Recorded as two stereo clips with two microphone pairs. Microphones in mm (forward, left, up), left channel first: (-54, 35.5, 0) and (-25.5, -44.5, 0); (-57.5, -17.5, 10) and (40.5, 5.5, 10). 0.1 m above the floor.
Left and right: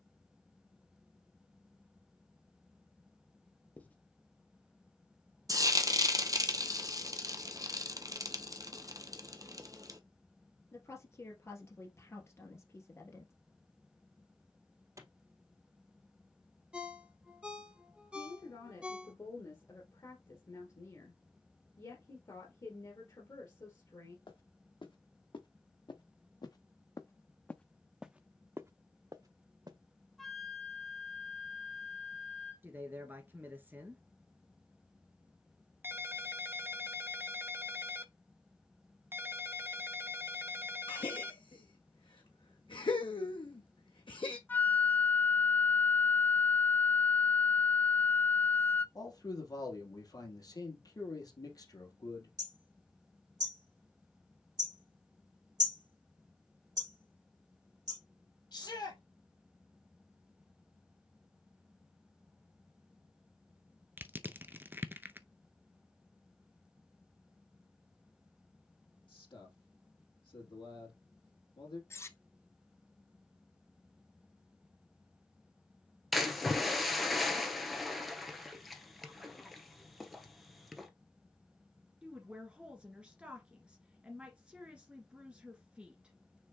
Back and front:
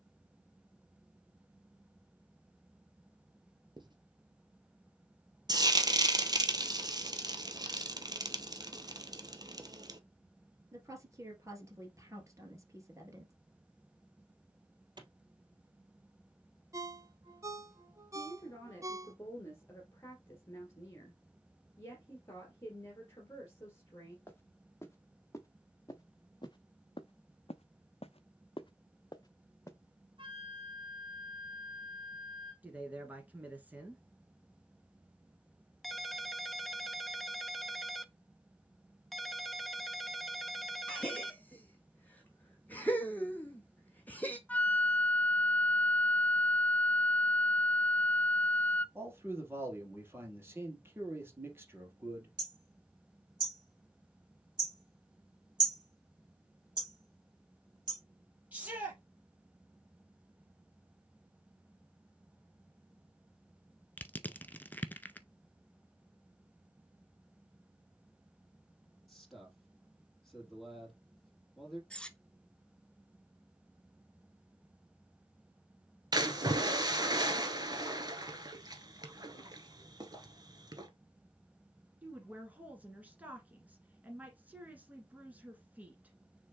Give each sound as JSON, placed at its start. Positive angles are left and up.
{"t": 3.8, "sound": "writing", "azimuth_deg": 45, "distance_m": 1.1}
{"t": 5.5, "sound": "frying", "azimuth_deg": -30, "distance_m": 0.9}
{"t": 10.7, "sound": "a woman speaking", "azimuth_deg": 60, "distance_m": 2.0}
{"t": 15.0, "sound": "a clap", "azimuth_deg": -25, "distance_m": 3.0}
{"t": 16.7, "sound": "a ringtone", "azimuth_deg": 0, "distance_m": 0.8}
{"t": 18.1, "sound": "a woman speaking", "azimuth_deg": 140, "distance_m": 1.9}
{"t": 24.3, "sound": "footsteps", "azimuth_deg": 125, "distance_m": 1.9}
{"t": 30.2, "sound": "a flute", "azimuth_deg": 20, "distance_m": 1.4}
{"t": 32.6, "sound": "a man speaking", "azimuth_deg": -40, "distance_m": 1.1}
{"t": 35.8, "sound": "a ringtone", "azimuth_deg": -80, "distance_m": 0.6}
{"t": 40.9, "sound": "a gasp", "azimuth_deg": 120, "distance_m": 1.4}
{"t": 44.5, "sound": "a flute", "azimuth_deg": 135, "distance_m": 0.6}
{"t": 49.0, "sound": "a man speaking", "azimuth_deg": 75, "distance_m": 2.5}
{"t": 52.4, "sound": "hammering", "azimuth_deg": -30, "distance_m": 3.0}
{"t": 58.5, "sound": "a shout", "azimuth_deg": 85, "distance_m": 2.5}
{"t": 64.0, "sound": "crushing", "azimuth_deg": -115, "distance_m": 0.5}
{"t": 69.1, "sound": "a man speaking", "azimuth_deg": 105, "distance_m": 3.5}
{"t": 71.9, "sound": "cutlery clinking", "azimuth_deg": 120, "distance_m": 0.8}
{"t": 76.1, "sound": "a splash", "azimuth_deg": 20, "distance_m": 1.3}
{"t": 82.0, "sound": "a woman speaking", "azimuth_deg": -20, "distance_m": 1.4}